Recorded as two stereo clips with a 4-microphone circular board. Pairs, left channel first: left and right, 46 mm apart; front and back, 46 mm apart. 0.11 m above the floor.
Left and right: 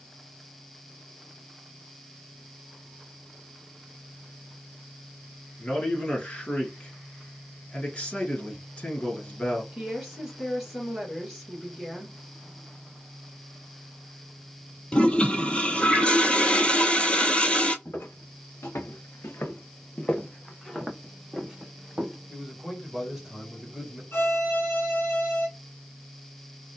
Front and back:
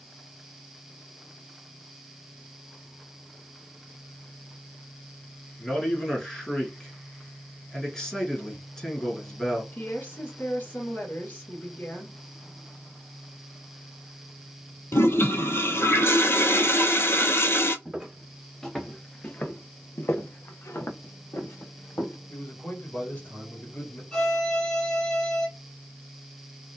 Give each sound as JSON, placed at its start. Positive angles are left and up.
{"t": 5.6, "sound": "a man speaking", "azimuth_deg": 65, "distance_m": 1.4}
{"t": 9.7, "sound": "a woman speaking", "azimuth_deg": 0, "distance_m": 2.0}
{"t": 14.9, "sound": "a toilet flushing", "azimuth_deg": 25, "distance_m": 0.6}
{"t": 17.9, "sound": "footsteps", "azimuth_deg": 105, "distance_m": 1.1}
{"t": 22.3, "sound": "a man speaking", "azimuth_deg": 0, "distance_m": 2.0}
{"t": 24.1, "sound": "a violin", "azimuth_deg": 70, "distance_m": 1.0}